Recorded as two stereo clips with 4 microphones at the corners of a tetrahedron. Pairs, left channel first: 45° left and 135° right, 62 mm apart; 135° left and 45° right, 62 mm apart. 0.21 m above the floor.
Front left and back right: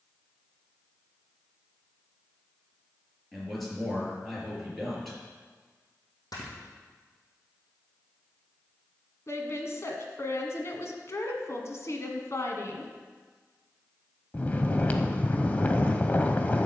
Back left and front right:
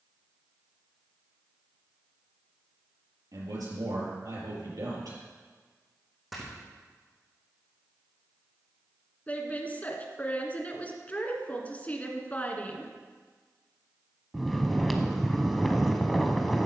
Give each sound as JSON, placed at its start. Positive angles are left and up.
{"t": 3.3, "sound": "a man speaking", "azimuth_deg": -45, "distance_m": 4.5}
{"t": 6.3, "sound": "snoring", "azimuth_deg": 40, "distance_m": 3.5}
{"t": 9.3, "sound": "a woman speaking", "azimuth_deg": 75, "distance_m": 1.7}
{"t": 14.3, "sound": "snoring", "azimuth_deg": 45, "distance_m": 0.9}